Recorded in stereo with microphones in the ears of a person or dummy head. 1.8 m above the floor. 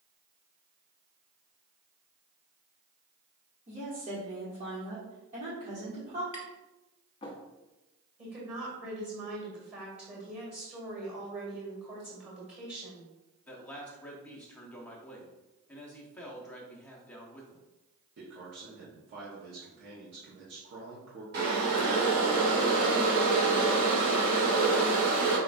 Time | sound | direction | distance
3.7 | a woman speaking | 30° right (ahead or behind) | 1.4 m
6.3 | tapping | 30° left (ahead or behind) | 1.1 m
8.2 | a woman speaking | 10° right (ahead or behind) | 2 m
13.5 | a man speaking | 10° left (ahead or behind) | 0.9 m
18.2 | a man speaking | 50° right (ahead or behind) | 0.9 m
21.3 | boiling | 50° right (ahead or behind) | 1.6 m